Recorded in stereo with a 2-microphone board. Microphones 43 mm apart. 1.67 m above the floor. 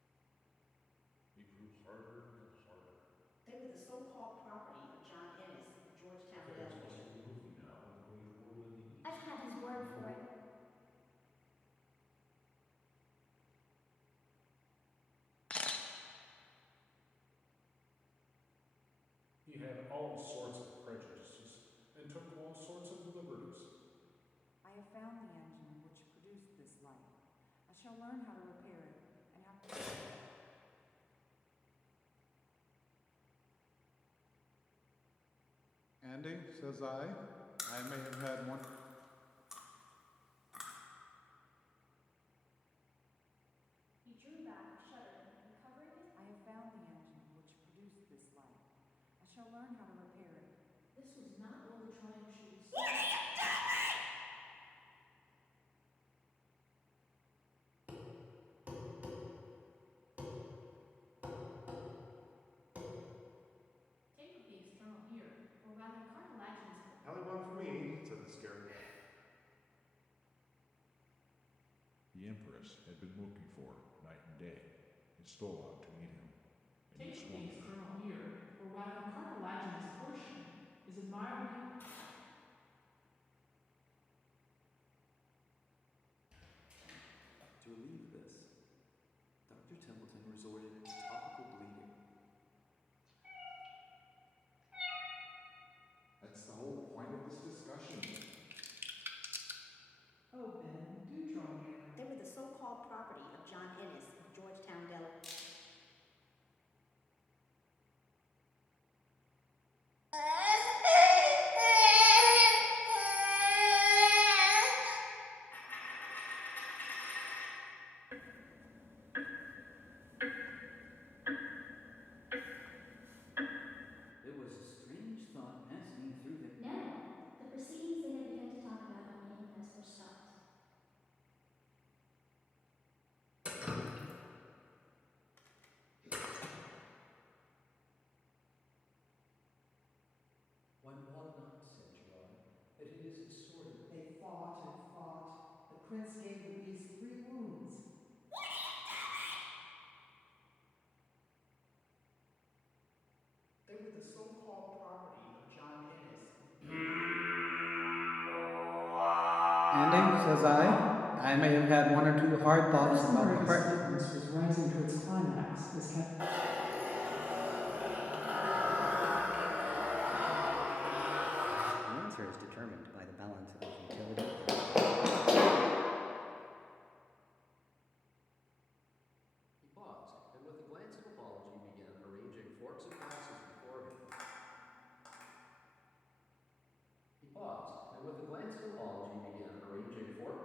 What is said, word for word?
He grew harder and harder. They were the so-called property of John Ennis of Georgetown, Delaware. I've had his word for it. He had all sorts of prejudices and took all sorts of liberties. I have found the engine which produced this light. I shall learn how to repair it and how to... Andy, says I, I may have had one. He drew back, shuddering, and covering his... I have found the engine which produced this light. I shall learn how to repair it. This was not all the triumph she was... What are you doing? Take the external ear, or rather cartilaginous... Only one for me, said the scarecrow. The Empress had been looking for night and day. It stole out to meet him. Take the external ear, or rather cartilaginous portion, is admirably... To relieve this, Doctor Templeton resorted to topical bleeding. That's the whole point of this discussion. Oh, Ben, do draw near. They were the so-called property of John Ennis of Georgetown, Delaware. One ought not, said Gerard, that it is distorted. They fought and fought. The prince gave the beast three wounds. What are you doing? They were the so-called property of John Ennis. Andy, says I, I may have had one or two hard thoughts about the part. This was rising to its climax. This kept... is determined by the balance of utility. He paused, and with a glance of apology began arranging forks and glasses before him. He paused, and with a glance of apology began arranging forks.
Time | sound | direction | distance
1.4 | a man speaking | 25° left (ahead or behind) | 1.8 m
3.5 | a woman speaking | centre (ahead or behind) | 2.5 m
6.3 | a man speaking | 10° left (ahead or behind) | 2.5 m
9.0 | a woman speaking | 60° left (ahead or behind) | 1.9 m
15.5 | a camera shutter | 30° left (ahead or behind) | 0.6 m
19.5 | a man speaking | 70° right (ahead or behind) | 1.7 m
24.6 | a woman speaking | 75° left (ahead or behind) | 0.9 m
29.6 | cutlery clinking | 15° right (ahead or behind) | 1.1 m
36.0 | a man speaking | 20° left (ahead or behind) | 0.7 m
37.6 | chewing | 10° right (ahead or behind) | 1.1 m
44.0 | a woman speaking | 70° right (ahead or behind) | 2.5 m
46.2 | a woman speaking | 55° right (ahead or behind) | 1.0 m
51.0 | a woman speaking | 35° left (ahead or behind) | 1.9 m
52.7 | a shout | 80° right | 1.1 m
57.9 | a thud | 45° right (ahead or behind) | 2 m
64.1 | a woman speaking | 40° right (ahead or behind) | 3 m
67.0 | a man speaking | 20° right (ahead or behind) | 1.8 m
68.7 | whispering | 70° right (ahead or behind) | 3.5 m
72.1 | a man speaking | 10° right (ahead or behind) | 0.5 m
77.0 | a woman speaking | centre (ahead or behind) | 1.7 m
81.8 | tearing paper | 65° left (ahead or behind) | 1.6 m
86.3 | footsteps | 25° right (ahead or behind) | 2.0 m
87.6 | a man speaking | 65° left (ahead or behind) | 1.1 m
90.8 | a cat meowing | 20° right (ahead or behind) | 1.4 m
96.2 | a man speaking | 20° left (ahead or behind) | 1.3 m
97.9 | a crack | 60° right (ahead or behind) | 0.5 m
100.3 | a woman speaking | 40° right (ahead or behind) | 1.8 m
102.0 | a woman speaking | 80° left | 1.2 m
105.2 | a crack | 5° left (ahead or behind) | 1.9 m
110.1 | a baby crying | 40° right (ahead or behind) | 0.6 m
115.5 | a dropped coin | 60° left (ahead or behind) | 2.5 m
118.1 | ticking | 65° right (ahead or behind) | 0.6 m
124.2 | a man speaking | 50° left (ahead or behind) | 1.0 m
126.6 | a woman speaking | 30° right (ahead or behind) | 2.0 m
133.4 | dripping | 30° right (ahead or behind) | 1.0 m
135.4 | a rattle | 60° left (ahead or behind) | 0.9 m
140.8 | a man speaking | 50° left (ahead or behind) | 2.5 m
143.9 | a woman speaking | 65° right (ahead or behind) | 3 m
148.3 | a shout | 60° right (ahead or behind) | 1.4 m
153.7 | a woman speaking | 70° left (ahead or behind) | 2.5 m
156.6 | singing | 20° right (ahead or behind) | 3.5 m
159.7 | a man speaking | 35° right (ahead or behind) | 0.9 m
162.8 | a woman speaking | 65° right (ahead or behind) | 1.0 m
166.2 | a zipper | 45° right (ahead or behind) | 1.0 m
171.8 | a man speaking | 65° right (ahead or behind) | 0.6 m
173.6 | running footsteps | 15° left (ahead or behind) | 2.0 m
179.6 | a man speaking | 10° left (ahead or behind) | 1.5 m
182.9 | tapping | 20° left (ahead or behind) | 2.5 m
187.2 | a man speaking | 45° left (ahead or behind) | 2.5 m